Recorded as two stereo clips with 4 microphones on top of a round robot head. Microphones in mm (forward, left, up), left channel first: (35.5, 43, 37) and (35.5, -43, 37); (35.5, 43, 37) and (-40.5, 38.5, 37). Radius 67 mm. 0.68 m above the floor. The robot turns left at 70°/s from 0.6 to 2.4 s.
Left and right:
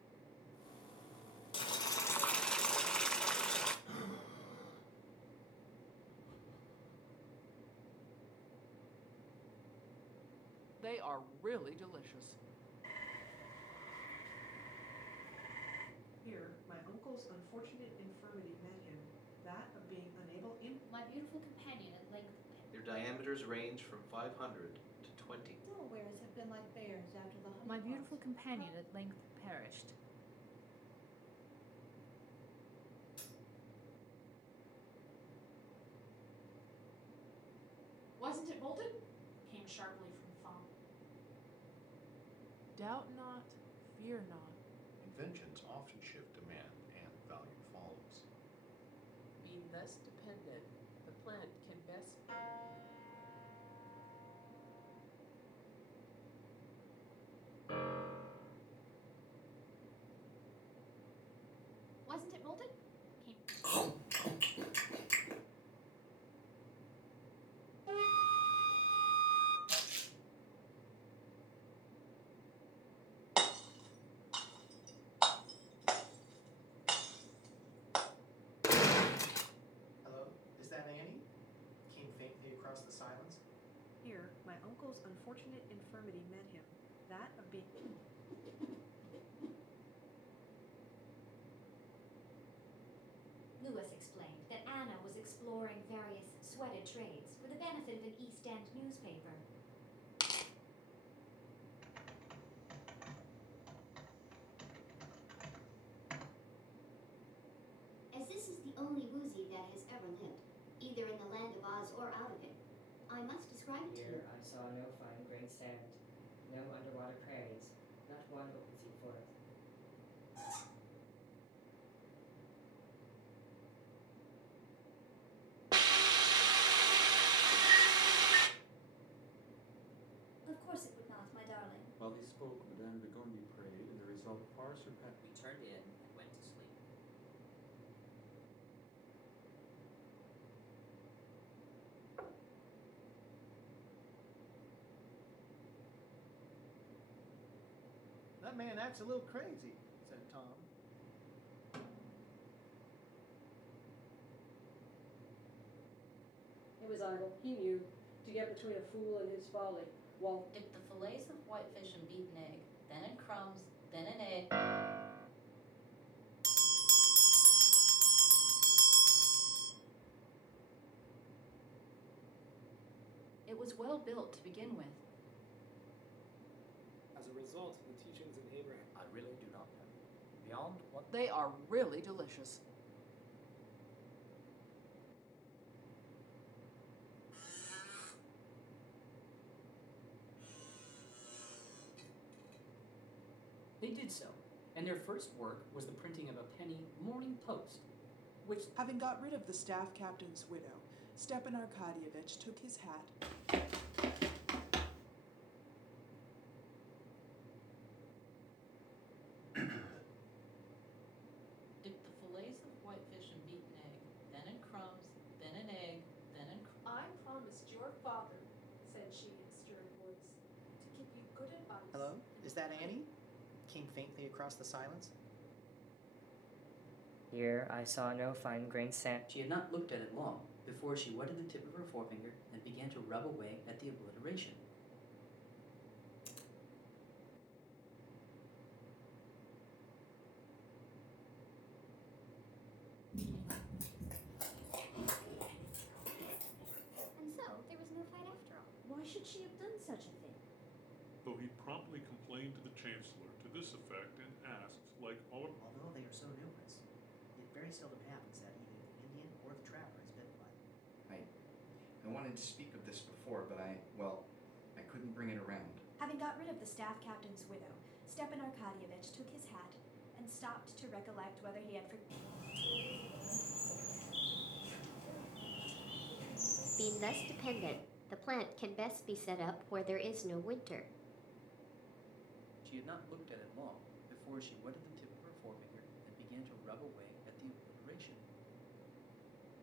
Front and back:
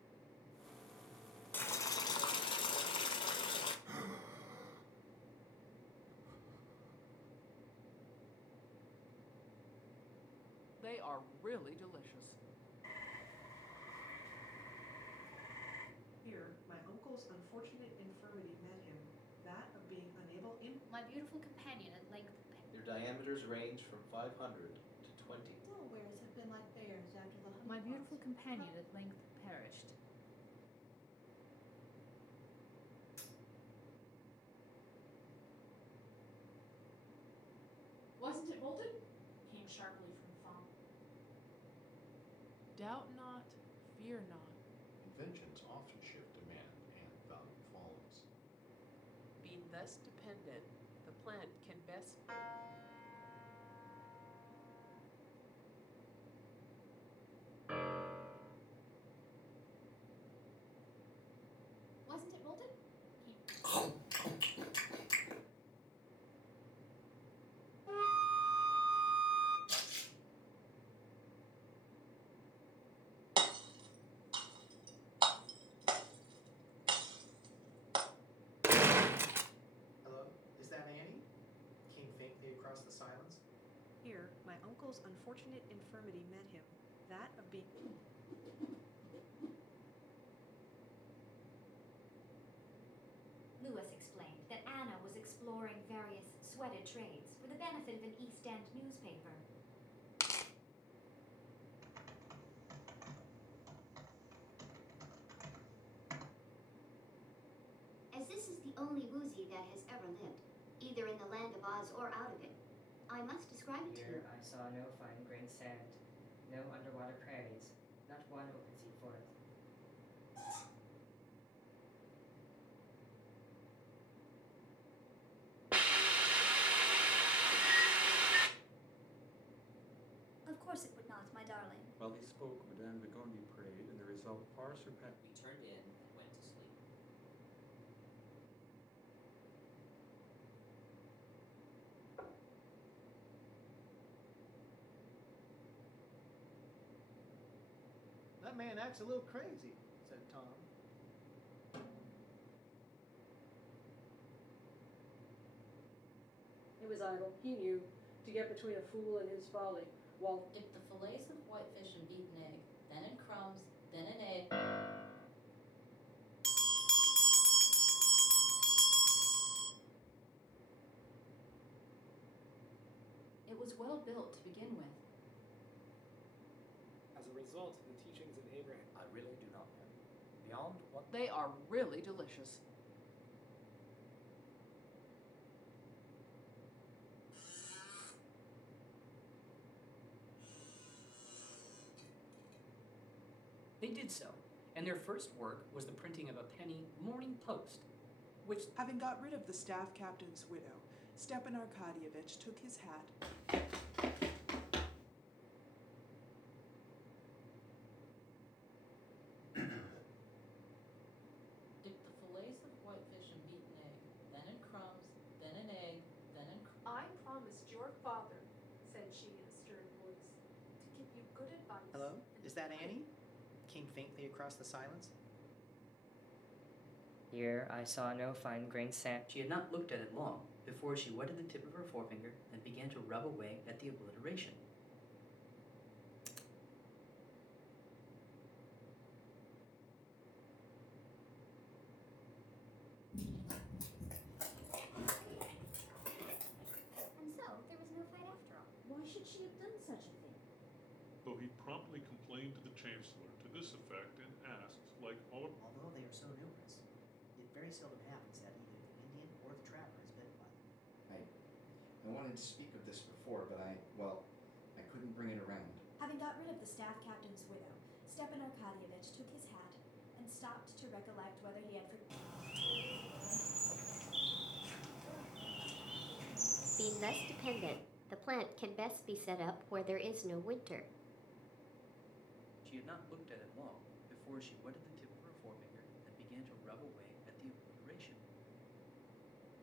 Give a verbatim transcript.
They are really delicious. Here, my uncle's unfortunate infirmity met him, that of being unable in... My beautiful companion at length... Their diameters range from five hundred to twenty. Delawares have been like bears after the honey. My beautiful companion at length perished. Wasn't it bolted? Came sharply from Fawn. Doubt not, fear not. Inventions often shift demand and value follows. Being thus dependent, the plant can best... Wasn't it bolted? Came... Across the silence. Here, my uncle's unfortunate infirmity met him, that of being... Lewis explained that Anna was exploring various sweated trades for the benefit of an East End newspaper. As this is the only woozy that has ever lived, either in the land of Oz or out of it, I must describe it to you. Here I saw no fine-grained sand, no underwater prairies, not one open-sea forest. Of course it would not, my darling. While he spoke, Madame Begonia prayed, and the result far surpassed. We turned in and went to sleep. That man acts a little crazy, said Tom. It was idle, he knew, to get between a fool and his folly. Walt dipped the fillets of whitefish in beaten egg, then in crumbs, then in egg. It was well built to begin with. As a result, the teachings of Abraham... I really do not know. Beyond what... They are really delicious. They did so, and their first work was the printing of a penny Morning Post, which... Having got rid of the staff captain's widow, Stepan Arkadyevitch took his hat... Father, said she in a stern voice, to give you good advice. Hello? Is that Annie? Came faintly across the silence. Here I saw no fine-grained sand. She had not looked at it long before she wetted the tip of her forefinger and began to rub away at the obliteration. Though he promptly complained to the Chancellor to this effect and asked, like all of... Although they are so numerous, it very seldom happens that either the Indian or the trapper is bitten by them. I, I wanted to speak of this before, but I, well, I couldn't bring it around. Having got rid of the staff captain's widow, Stepan Arkadyevitch took his hat and stopped to recollect whether he had forgotten. Being thus dependent, the plant can best be set up where there is no winter. She had not looked at it long before she wetted the tip of her forefinger and began to rub away at the obliteration.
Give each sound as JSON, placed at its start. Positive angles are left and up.
{"t": 1.5, "sound": "boiling", "azimuth_deg": 70, "distance_m": 0.6}
{"t": 3.9, "sound": "breathing", "azimuth_deg": 130, "distance_m": 0.9}
{"t": 10.8, "sound": "a woman speaking", "azimuth_deg": -30, "distance_m": 0.5}
{"t": 12.8, "sound": "a bird", "azimuth_deg": 45, "distance_m": 4.0}
{"t": 16.2, "sound": "a woman speaking", "azimuth_deg": 45, "distance_m": 2.0}
{"t": 20.9, "sound": "a woman speaking", "azimuth_deg": 95, "distance_m": 1.9}
{"t": 22.7, "sound": "a man speaking", "azimuth_deg": 10, "distance_m": 2.5}
{"t": 25.6, "sound": "a woman speaking", "azimuth_deg": 20, "distance_m": 2.5}
{"t": 27.6, "sound": "a woman speaking", "azimuth_deg": -40, "distance_m": 0.7}
{"t": 33.2, "sound": "a dropped coin", "azimuth_deg": 60, "distance_m": 2.5}
{"t": 38.2, "sound": "a woman speaking", "azimuth_deg": 5, "distance_m": 2.5}
{"t": 42.8, "sound": "a woman speaking", "azimuth_deg": -85, "distance_m": 0.6}
{"t": 45.0, "sound": "a man speaking", "azimuth_deg": -30, "distance_m": 1.7}
{"t": 49.4, "sound": "a woman speaking", "azimuth_deg": 105, "distance_m": 1.2}
{"t": 52.3, "sound": "a piano", "azimuth_deg": 80, "distance_m": 2.0}
{"t": 57.7, "sound": "a piano", "azimuth_deg": 105, "distance_m": 1.7}
{"t": 62.1, "sound": "a woman speaking", "azimuth_deg": 15, "distance_m": 1.9}
{"t": 63.5, "sound": "chewing", "azimuth_deg": 30, "distance_m": 2.5}
{"t": 67.9, "sound": "a flute", "azimuth_deg": -70, "distance_m": 0.8}
{"t": 69.7, "sound": "crumpling", "azimuth_deg": -15, "distance_m": 3.5}
{"t": 73.4, "sound": "hammering", "azimuth_deg": -170, "distance_m": 0.7}
{"t": 78.6, "sound": "a gunshot", "azimuth_deg": 135, "distance_m": 0.6}
{"t": 80.0, "sound": "a man speaking", "azimuth_deg": 40, "distance_m": 4.5}
{"t": 84.0, "sound": "a woman speaking", "azimuth_deg": 105, "distance_m": 0.7}
{"t": 87.7, "sound": "a whoosh", "azimuth_deg": 10, "distance_m": 4.0}
{"t": 93.6, "sound": "a woman speaking", "azimuth_deg": 70, "distance_m": 2.5}
{"t": 100.2, "sound": "tearing paper", "azimuth_deg": 55, "distance_m": 0.5}
{"t": 101.8, "sound": "typing on a keyboard", "azimuth_deg": -160, "distance_m": 0.9}
{"t": 108.1, "sound": "a woman speaking", "azimuth_deg": 85, "distance_m": 4.0}
{"t": 113.9, "sound": "a man speaking", "azimuth_deg": 85, "distance_m": 3.5}
{"t": 120.3, "sound": "a squeak", "azimuth_deg": 30, "distance_m": 3.5}
{"t": 125.7, "sound": "a hiss", "azimuth_deg": -110, "distance_m": 0.8}
{"t": 127.5, "sound": "a clink", "azimuth_deg": -110, "distance_m": 0.9}
{"t": 130.5, "sound": "a woman speaking", "azimuth_deg": 100, "distance_m": 1.4}
{"t": 132.0, "sound": "a man speaking", "azimuth_deg": 85, "distance_m": 1.6}
{"t": 135.2, "sound": "a man speaking", "azimuth_deg": 30, "distance_m": 3.0}
{"t": 142.2, "sound": "knocking", "azimuth_deg": -30, "distance_m": 1.5}
{"t": 148.4, "sound": "a man speaking", "azimuth_deg": -110, "distance_m": 0.7}
{"t": 151.7, "sound": "a snare drum", "azimuth_deg": 10, "distance_m": 2.0}
{"t": 156.8, "sound": "a woman speaking", "azimuth_deg": 70, "distance_m": 1.4}
{"t": 160.5, "sound": "a woman speaking", "azimuth_deg": 15, "distance_m": 3.5}
{"t": 164.5, "sound": "a piano", "azimuth_deg": -35, "distance_m": 0.6}
{"t": 166.4, "sound": "a bell", "azimuth_deg": -75, "distance_m": 1.1}
{"t": 170.0, "sound": "footsteps", "azimuth_deg": 30, "distance_m": 3.0}
{"t": 173.5, "sound": "a woman speaking", "azimuth_deg": -10, "distance_m": 1.6}
{"t": 177.2, "sound": "a man speaking", "azimuth_deg": -90, "distance_m": 1.0}
{"t": 178.9, "sound": "a man speaking", "azimuth_deg": 40, "distance_m": 1.1}
{"t": 181.1, "sound": "a woman speaking", "azimuth_deg": -65, "distance_m": 0.7}
{"t": 187.3, "sound": "a squeak", "azimuth_deg": 15, "distance_m": 1.6}
{"t": 193.8, "sound": "a man speaking", "azimuth_deg": 90, "distance_m": 1.5}
{"t": 198.8, "sound": "a woman speaking", "azimuth_deg": -90, "distance_m": 0.8}
{"t": 203.2, "sound": "running footsteps", "azimuth_deg": -115, "distance_m": 0.9}
{"t": 209.5, "sound": "throat clearing", "azimuth_deg": 10, "distance_m": 3.0}
{"t": 211.8, "sound": "a woman speaking", "azimuth_deg": 10, "distance_m": 2.0}
{"t": 216.8, "sound": "a woman speaking", "azimuth_deg": 60, "distance_m": 5.0}
{"t": 221.9, "sound": "a man speaking", "azimuth_deg": -85, "distance_m": 0.8}
{"t": 227.3, "sound": "a man speaking", "azimuth_deg": -95, "distance_m": 0.5}
{"t": 229.3, "sound": "a man speaking", "azimuth_deg": 70, "distance_m": 1.8}
{"t": 236.2, "sound": "a finger snap", "azimuth_deg": 90, "distance_m": 1.4}
{"t": 243.1, "sound": "running footsteps", "azimuth_deg": 10, "distance_m": 1.2}
{"t": 247.2, "sound": "a woman speaking", "azimuth_deg": -120, "distance_m": 0.9}
{"t": 248.8, "sound": "a woman speaking", "azimuth_deg": 0, "distance_m": 1.0}
{"t": 251.2, "sound": "a man speaking", "azimuth_deg": -120, "distance_m": 0.9}
{"t": 255.6, "sound": "a man speaking", "azimuth_deg": 35, "distance_m": 1.9}
{"t": 261.1, "sound": "a man speaking", "azimuth_deg": -15, "distance_m": 4.0}
{"t": 266.0, "sound": "a woman speaking", "azimuth_deg": 10, "distance_m": 1.7}
{"t": 272.1, "sound": "a bird", "azimuth_deg": 100, "distance_m": 2.5}
{"t": 276.8, "sound": "a woman speaking", "azimuth_deg": 150, "distance_m": 0.7}
{"t": 282.6, "sound": "a man speaking", "azimuth_deg": -80, "distance_m": 1.1}